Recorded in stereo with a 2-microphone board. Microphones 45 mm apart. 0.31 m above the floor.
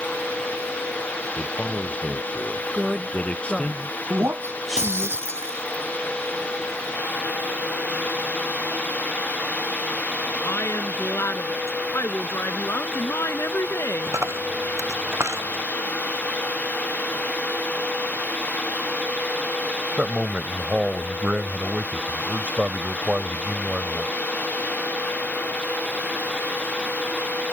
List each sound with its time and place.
1.4 s a man speaking: 30° left (ahead or behind)
2.7 s a woman speaking: centre (ahead or behind)
4.1 s breaking glass: 60° right (ahead or behind)
10.4 s a woman speaking: 75° left (ahead or behind)
14.1 s a dropped coin: 80° right
20.0 s a man speaking: 30° right (ahead or behind)